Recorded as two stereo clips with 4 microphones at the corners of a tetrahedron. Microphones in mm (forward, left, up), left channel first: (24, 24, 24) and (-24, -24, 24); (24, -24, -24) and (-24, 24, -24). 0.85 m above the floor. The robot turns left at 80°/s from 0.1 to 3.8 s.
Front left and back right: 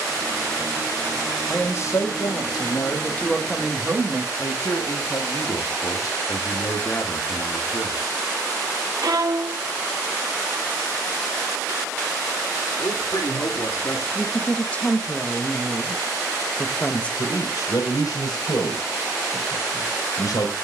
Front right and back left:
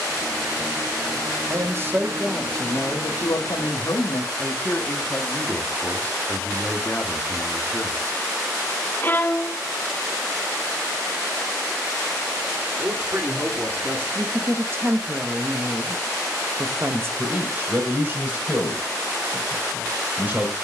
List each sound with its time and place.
1.5 s a man speaking: 110° left, 1.7 m; by 4.3 s 75° right, 1.7 m
4.4 s a man speaking: 20° left, 1.6 m
9.0 s a violin: 105° right, 1.2 m
12.8 s a man speaking: 80° left, 2 m
14.2 s a woman speaking: 105° left, 1.1 m
17.2 s a man speaking: 75° left, 4 m